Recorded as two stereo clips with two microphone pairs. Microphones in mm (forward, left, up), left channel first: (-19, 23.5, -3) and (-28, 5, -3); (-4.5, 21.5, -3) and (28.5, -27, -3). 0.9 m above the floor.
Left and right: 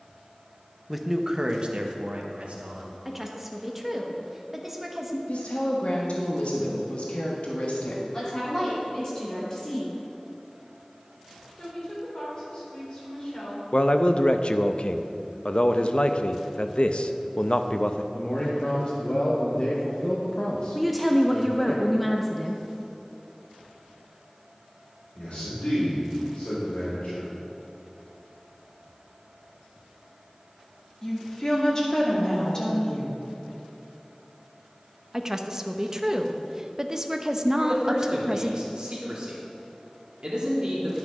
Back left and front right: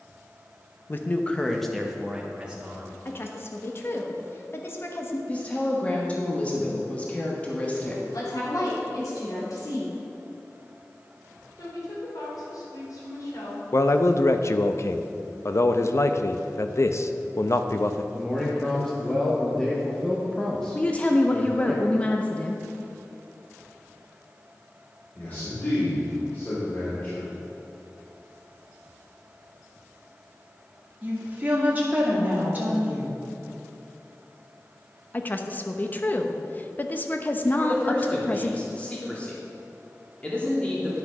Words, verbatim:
With new courage, therefore, I pressed on. I trust this will be true. But this work has. His telegram to Elizabeth was characteristic. Let's have light. It's too dark to see. So he took a box of sweets from a shelf. Well, I will direct you, O king, although it is likely that this will not be what the... The morning promised well, and the day fulfilled the promise. Will you tell me what you wrote when you answered him? Yes, indeed, said the Vanisher. You feel much better now, don't you? I trust this will be true, but this work has not, up to the present... secrecy. It is indeed the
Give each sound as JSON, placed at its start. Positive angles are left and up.
{"t": 0.9, "sound": "a man speaking", "azimuth_deg": 150, "distance_m": 0.7}
{"t": 3.0, "sound": "a woman speaking", "azimuth_deg": 165, "distance_m": 1.1}
{"t": 5.3, "sound": "a woman speaking", "azimuth_deg": 60, "distance_m": 1.3}
{"t": 8.1, "sound": "a woman speaking", "azimuth_deg": 120, "distance_m": 2.5}
{"t": 11.6, "sound": "a woman speaking", "azimuth_deg": 115, "distance_m": 3.5}
{"t": 13.7, "sound": "a man speaking", "azimuth_deg": 95, "distance_m": 0.5}
{"t": 18.1, "sound": "a man speaking", "azimuth_deg": 50, "distance_m": 1.1}
{"t": 20.8, "sound": "a woman speaking", "azimuth_deg": 150, "distance_m": 0.6}
{"t": 25.1, "sound": "a man speaking", "azimuth_deg": 70, "distance_m": 2.5}
{"t": 31.0, "sound": "a woman speaking", "azimuth_deg": 5, "distance_m": 2.0}
{"t": 35.1, "sound": "a woman speaking", "azimuth_deg": 180, "distance_m": 0.7}
{"t": 37.6, "sound": "a man speaking", "azimuth_deg": -165, "distance_m": 2.5}